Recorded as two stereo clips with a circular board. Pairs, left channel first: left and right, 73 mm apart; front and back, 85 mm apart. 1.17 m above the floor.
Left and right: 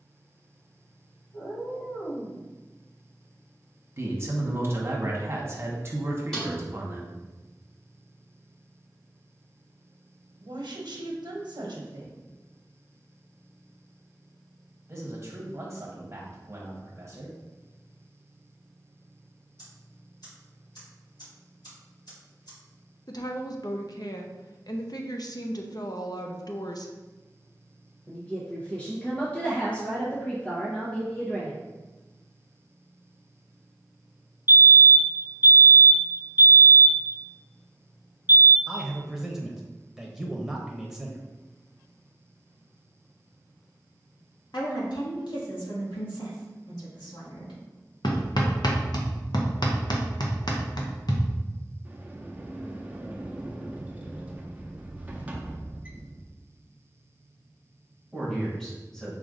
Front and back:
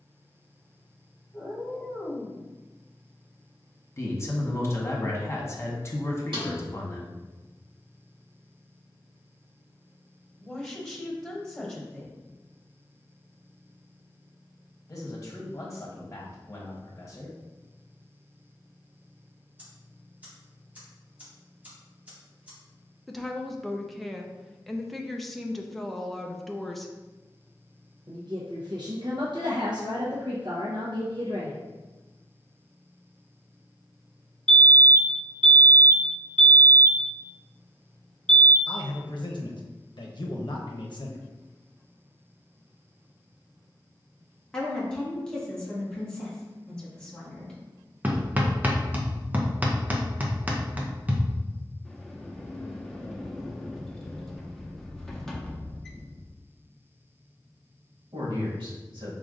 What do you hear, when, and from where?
1.3 s a cat meowing: 55° left, 2 m; by 2.4 s 80° left, 3 m
4.0 s a man speaking: 45° right, 1.0 m
6.3 s a snare drum: 170° left, 1.8 m
10.4 s a woman speaking: 85° right, 1.0 m
14.9 s a man speaking: 50° right, 0.9 m
19.6 s ticking: 105° left, 2 m
23.1 s a woman speaking: 90° left, 0.6 m
28.1 s a woman speaking: 160° left, 0.8 m
34.5 s a fire alarm: 70° right, 1.0 m
38.7 s a man speaking: 5° right, 0.8 m
44.5 s a woman speaking: 80° left, 1.5 m
48.0 s hammering: 110° left, 0.7 m
51.9 s a sliding door: 75° right, 0.6 m
58.1 s a man speaking: 175° left, 2.0 m